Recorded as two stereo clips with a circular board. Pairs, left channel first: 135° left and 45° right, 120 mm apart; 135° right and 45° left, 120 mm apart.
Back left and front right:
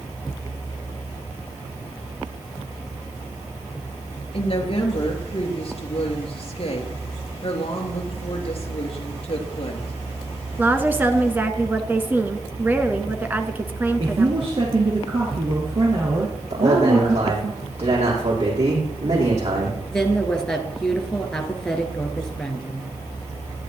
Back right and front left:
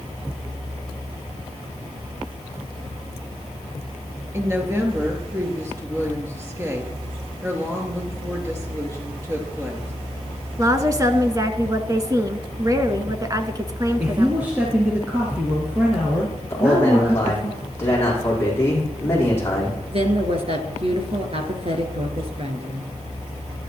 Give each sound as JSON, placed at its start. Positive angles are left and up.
{"t": 4.3, "sound": "a woman speaking", "azimuth_deg": 110, "distance_m": 3.0}
{"t": 10.6, "sound": "a woman speaking", "azimuth_deg": 15, "distance_m": 1.2}
{"t": 14.0, "sound": "a man speaking", "azimuth_deg": -30, "distance_m": 3.0}
{"t": 16.5, "sound": "a man speaking", "azimuth_deg": -65, "distance_m": 7.5}
{"t": 19.9, "sound": "a woman speaking", "azimuth_deg": 50, "distance_m": 2.5}